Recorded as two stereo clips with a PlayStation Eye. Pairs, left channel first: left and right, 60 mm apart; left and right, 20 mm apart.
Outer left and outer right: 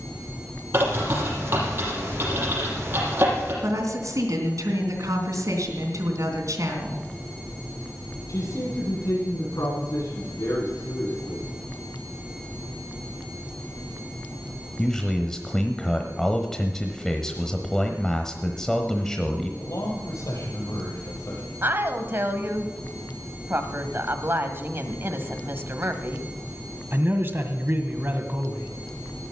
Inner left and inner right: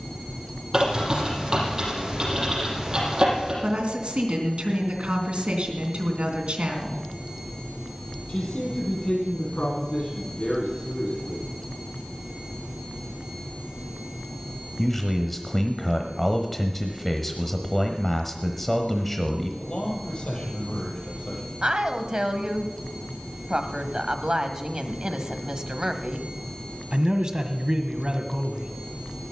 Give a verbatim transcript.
But I succeeded in turning the conversation into another channel. She seemed to be taking the proposition very seriously. Usually his clean-cut, olive-tinted face was a polite mask that seldom showed even. A long procession emerged. I'll tell you, proffered the obliging and innocent Mister Murphy. I noticed that he greeted me rather coldly.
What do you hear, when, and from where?
0.7 s a bird: 40° right (ahead or behind), 6.5 m
3.6 s a woman speaking: 65° right (ahead or behind), 3 m
8.3 s a man speaking: 60° left (ahead or behind), 8.5 m
14.8 s a man speaking: 10° left (ahead or behind), 1.0 m
19.6 s a man speaking: 60° left (ahead or behind), 8 m
21.6 s a woman speaking: 40° right (ahead or behind), 1.2 m
26.9 s a man speaking: 40° right (ahead or behind), 1.5 m